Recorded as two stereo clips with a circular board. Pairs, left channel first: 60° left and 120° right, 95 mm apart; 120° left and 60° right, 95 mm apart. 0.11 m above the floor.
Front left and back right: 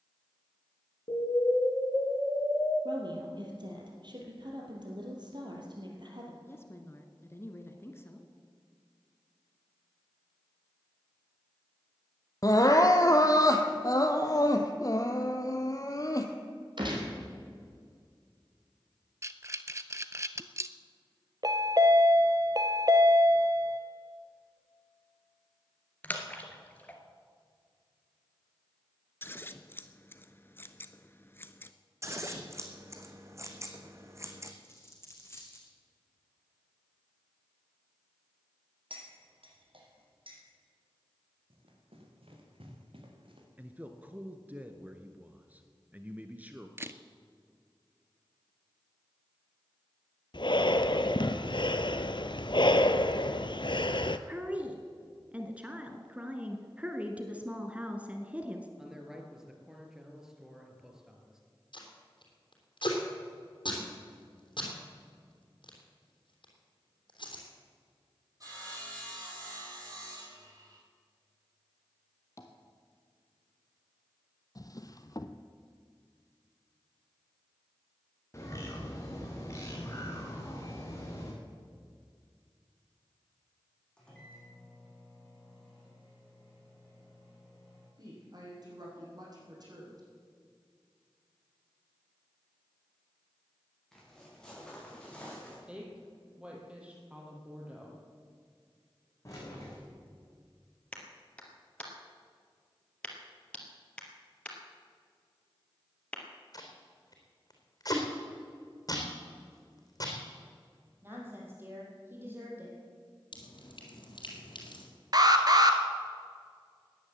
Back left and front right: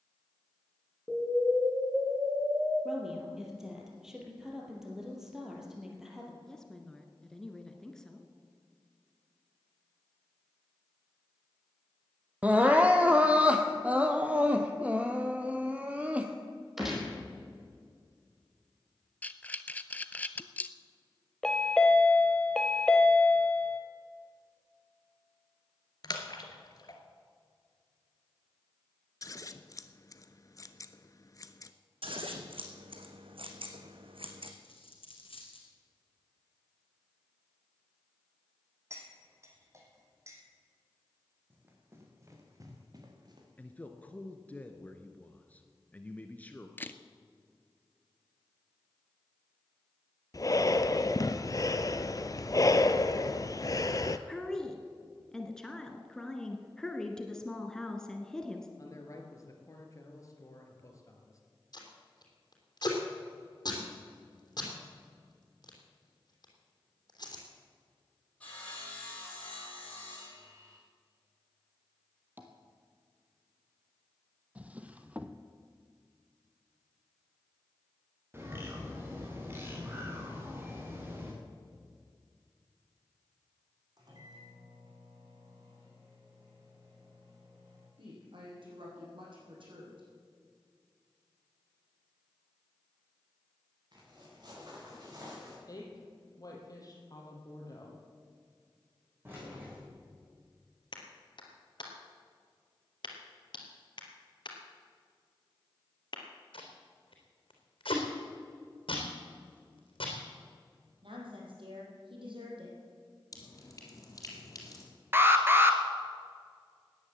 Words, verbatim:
Romeo, if dead, should be cut up into little stars to make the heavens. Yes, my lord. At any rate, I think so. And he felt cold dead where he was. And you may be sure. Hurry! And the child, crying, hurried to the small house and hid himself. On their right was the corner general store and post office. Speak, I interrupted, much perturbed. Baked whitefish a la Bordeaux. Nonsense, dear. He deserved it.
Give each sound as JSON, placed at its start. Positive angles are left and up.
{"t": 1.1, "sound": "an explosion", "azimuth_deg": 40, "distance_m": 7.0}
{"t": 2.9, "sound": "a woman speaking", "azimuth_deg": -145, "distance_m": 3.0}
{"t": 6.4, "sound": "a woman speaking", "azimuth_deg": 40, "distance_m": 1.5}
{"t": 12.4, "sound": "crying", "azimuth_deg": 15, "distance_m": 1.3}
{"t": 16.8, "sound": "a gunshot", "azimuth_deg": -145, "distance_m": 3.0}
{"t": 19.2, "sound": "breathing", "azimuth_deg": -170, "distance_m": 0.6}
{"t": 21.4, "sound": "a chime", "azimuth_deg": -160, "distance_m": 0.9}
{"t": 26.0, "sound": "a splash", "azimuth_deg": 125, "distance_m": 1.6}
{"t": 29.2, "sound": "scissors", "azimuth_deg": 110, "distance_m": 0.7}
{"t": 32.0, "sound": "scissors", "azimuth_deg": -60, "distance_m": 1.6}
{"t": 34.6, "sound": "a dropped coin", "azimuth_deg": 125, "distance_m": 2.0}
{"t": 38.9, "sound": "cutlery clinking", "azimuth_deg": -115, "distance_m": 2.5}
{"t": 41.5, "sound": "running footsteps", "azimuth_deg": -130, "distance_m": 3.5}
{"t": 43.6, "sound": "a man speaking", "azimuth_deg": 180, "distance_m": 1.3}
{"t": 46.8, "sound": "a camera shutter", "azimuth_deg": -175, "distance_m": 0.6}
{"t": 50.3, "sound": "breathing", "azimuth_deg": 75, "distance_m": 0.7}
{"t": 54.3, "sound": "a woman speaking", "azimuth_deg": -170, "distance_m": 1.5}
{"t": 58.8, "sound": "a man speaking", "azimuth_deg": 160, "distance_m": 2.5}
{"t": 61.7, "sound": "tape being pulled", "azimuth_deg": 80, "distance_m": 3.0}
{"t": 68.4, "sound": "sawing", "azimuth_deg": -165, "distance_m": 4.5}
{"t": 72.4, "sound": "tapping", "azimuth_deg": 5, "distance_m": 1.8}
{"t": 74.5, "sound": "a drawer", "azimuth_deg": 15, "distance_m": 0.9}
{"t": 78.3, "sound": "a bird", "azimuth_deg": 5, "distance_m": 3.5}
{"t": 84.0, "sound": "a microwave", "azimuth_deg": -20, "distance_m": 5.0}
{"t": 88.0, "sound": "a woman speaking", "azimuth_deg": -80, "distance_m": 6.0}
{"t": 93.9, "sound": "footsteps", "azimuth_deg": -25, "distance_m": 7.0}
{"t": 95.7, "sound": "a woman speaking", "azimuth_deg": 165, "distance_m": 3.0}
{"t": 99.2, "sound": "keys jangling", "azimuth_deg": 5, "distance_m": 6.5}
{"t": 100.9, "sound": "a clap", "azimuth_deg": 135, "distance_m": 2.5}
{"t": 106.5, "sound": "tape being pulled", "azimuth_deg": 105, "distance_m": 3.0}
{"t": 111.0, "sound": "a woman speaking", "azimuth_deg": -55, "distance_m": 4.5}
{"t": 113.3, "sound": "dripping", "azimuth_deg": 75, "distance_m": 3.5}
{"t": 115.1, "sound": "an alarm", "azimuth_deg": -115, "distance_m": 1.3}